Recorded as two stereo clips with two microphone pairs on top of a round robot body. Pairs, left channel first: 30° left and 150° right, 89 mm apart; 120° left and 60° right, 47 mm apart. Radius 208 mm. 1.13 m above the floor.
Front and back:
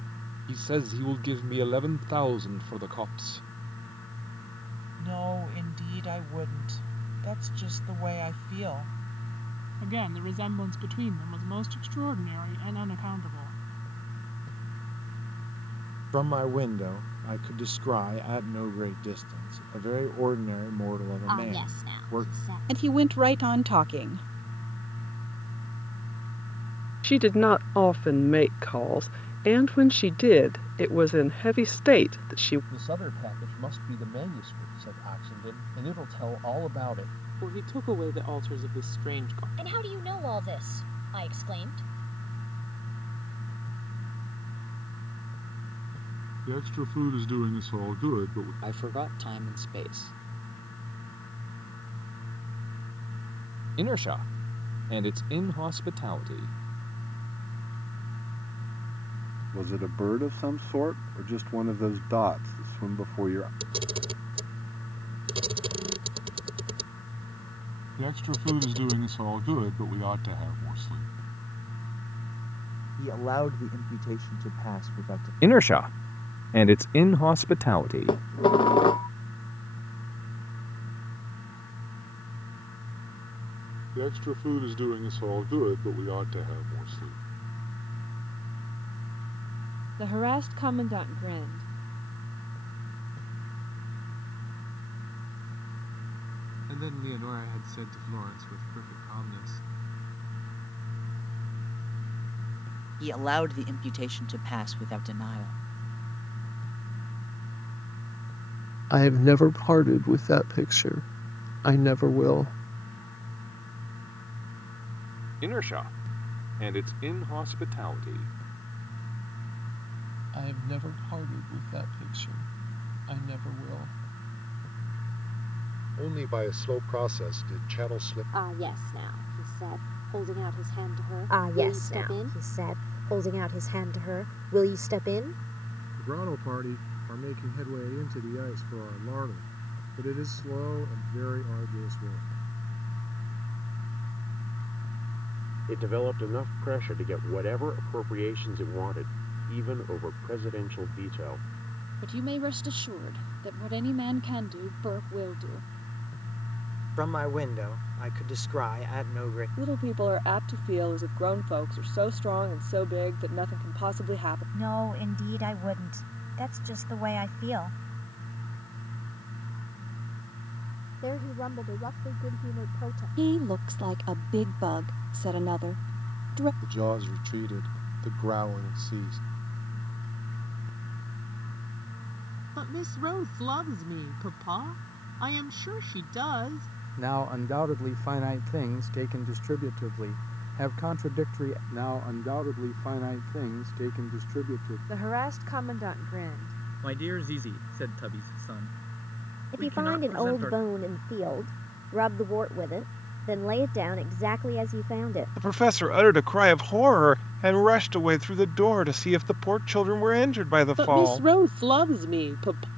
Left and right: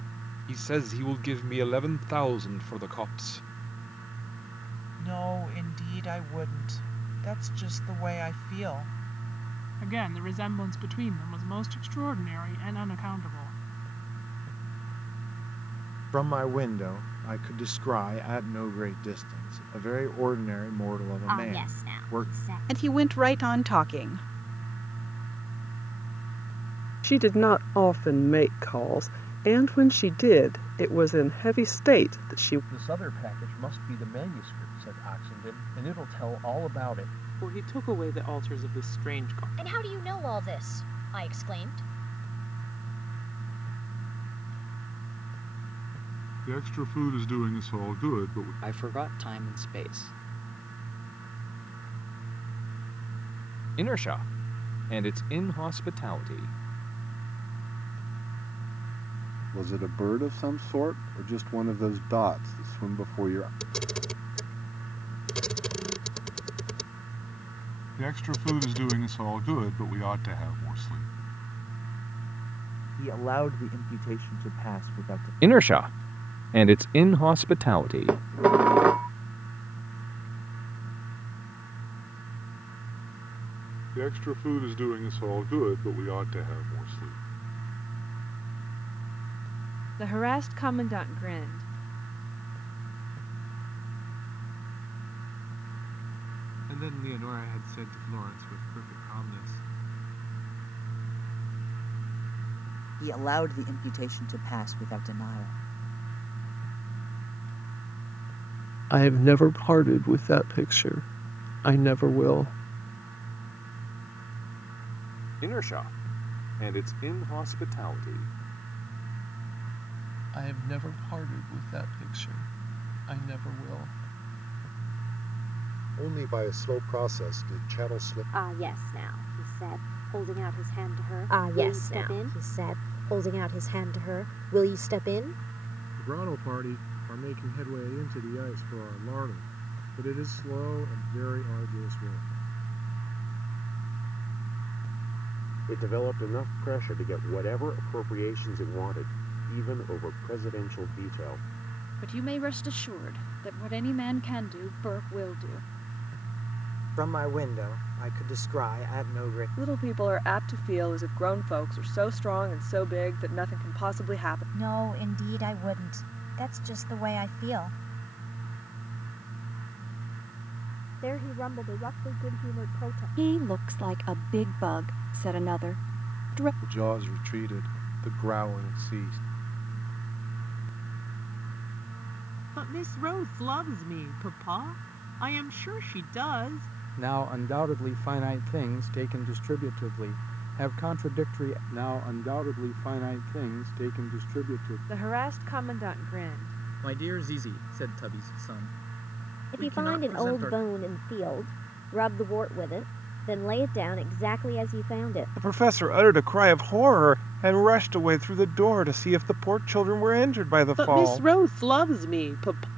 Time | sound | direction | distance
0.5 | a man speaking | 160° right | ?
5.0 | a woman speaking | 150° right | ?
9.8 | a woman speaking | 150° right | ?
16.1 | a man speaking | 135° right | ?
21.3 | a woman speaking | 115° right | ?
22.7 | a woman speaking | 150° right | ?
27.0 | a woman speaking | 110° left | ?
32.7 | a man speaking | 125° right | ?
37.4 | a woman speaking | 170° right | ?
39.6 | a woman speaking | 160° right | ?
46.5 | a man speaking | 170° right | ?
48.6 | a man speaking | 130° right | ?
53.8 | a man speaking | 175° right | ?
59.5 | a man speaking | 85° right | ?
63.6 | a camera shutter | 170° right | ?
68.0 | a man speaking | 165° right | ?
73.0 | a man speaking | 80° left | ?
75.4 | a man speaking | 30° right | ?
78.1 | dishes clattering | straight ahead | ?
84.0 | a man speaking | 125° right | ?
90.0 | a woman speaking | 160° right | ?
96.7 | a man speaking | 100° right | ?
103.0 | a man speaking | 120° left | ?
108.9 | a woman speaking | 85° left | ?
115.4 | a man speaking | 140° left | ?
120.3 | a woman speaking | 145° right | ?
126.0 | a man speaking | 70° right | ?
128.3 | a woman speaking | 115° right | ?
131.3 | a woman speaking | 90° right | ?
136.0 | a man speaking | 95° right | ?
145.7 | a man speaking | 140° left | ?
152.0 | a woman speaking | 175° right | ?
157.0 | a man speaking | 60° right | ?
159.6 | a woman speaking | 155° right | ?
164.5 | a woman speaking | 85° right | ?
171.0 | a woman speaking | 75° left | ?
173.2 | a woman speaking | 125° right | ?
176.6 | a man speaking | 120° right | ?
182.6 | a woman speaking | 105° right | ?
187.0 | a man speaking | 95° right | ?
191.7 | a man speaking | 95° right | ?
194.9 | a woman speaking | 100° right | ?
196.8 | a man speaking | 80° right | ?
199.5 | a woman speaking | 155° left | ?
205.4 | a man speaking | 70° right | ?
210.8 | a woman speaking | 170° right | ?